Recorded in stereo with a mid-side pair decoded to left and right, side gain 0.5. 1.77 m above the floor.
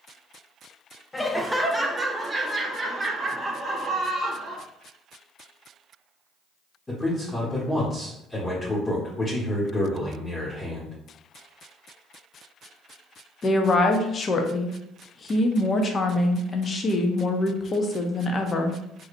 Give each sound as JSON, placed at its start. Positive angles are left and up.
{"t": 1.1, "sound": "laughter", "azimuth_deg": 15, "distance_m": 0.7}
{"t": 6.9, "sound": "a man speaking", "azimuth_deg": 20, "distance_m": 1.9}
{"t": 13.4, "sound": "a woman speaking", "azimuth_deg": 40, "distance_m": 0.8}